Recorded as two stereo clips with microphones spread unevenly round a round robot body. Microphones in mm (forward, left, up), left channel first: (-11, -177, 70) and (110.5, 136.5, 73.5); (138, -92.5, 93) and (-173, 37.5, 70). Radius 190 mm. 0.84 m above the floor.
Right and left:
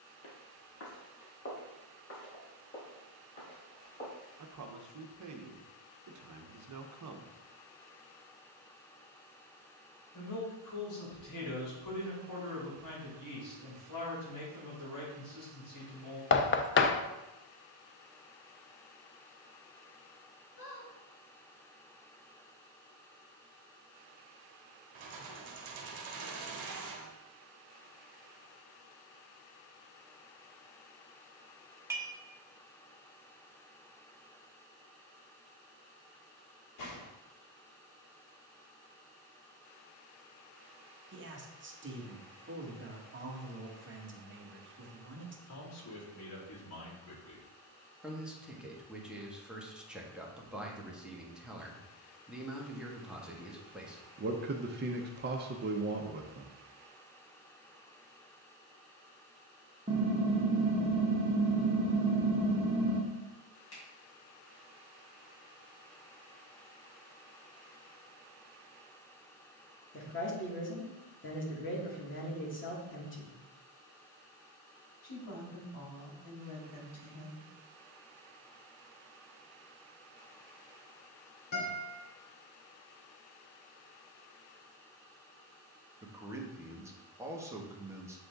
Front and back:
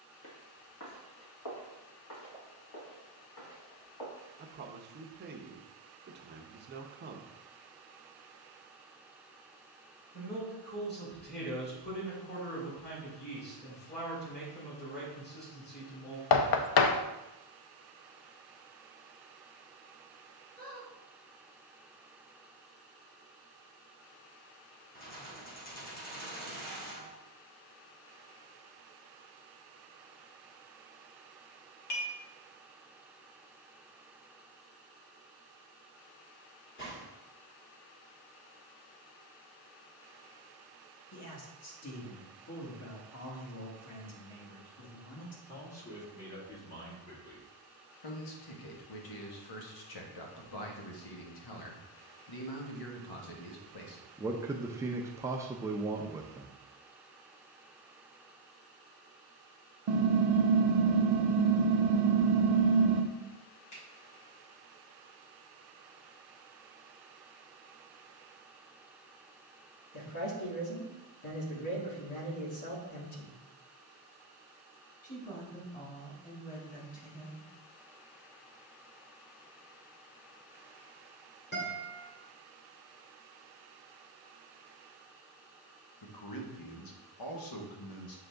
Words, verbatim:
I promised to repay you. The time has now come. Remove the cools of the potatoes, put in a quarter of a pint of yeast, and flour to make them of the right consistency to mold them. He asked Stephen, who will look out all the old friends and neighbors with one int- Tom Swift made up his mind quickly. From this ticket, which is first checked up by the receiving teller, the amount of your deposit is placed. What could the Phoenix possibly want with them? If Christ be risen, then is the grave of humanity itself empty. She brought them all and led them to him. The Corinthians also commenced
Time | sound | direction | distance
0.2 | footsteps | 70° right | 1.6 m
4.4 | a man speaking | 100° left | 0.7 m
10.1 | a man speaking | 85° right | 3 m
16.3 | knocking | 50° right | 0.5 m
20.6 | a squeak | 100° right | 2.5 m
24.9 | keys jangling | 45° left | 1.3 m
31.9 | dishes clattering | 15° right | 1.3 m
36.8 | a gunshot | 80° right | 2 m
41.1 | a man speaking | 15° left | 1.4 m
45.5 | a man speaking | 70° right | 2.5 m
48.0 | a man speaking | 20° right | 1.3 m
54.2 | a man speaking | 90° left | 0.6 m
59.9 | typing on a keyboard | 140° left | 0.5 m
63.7 | a finger snap | 65° right | 3 m
69.9 | a man speaking | 55° right | 2 m
75.0 | a woman speaking | 90° right | 2.5 m
81.5 | a guitar | 85° right | 2.5 m
86.0 | a man speaking | 15° right | 1.3 m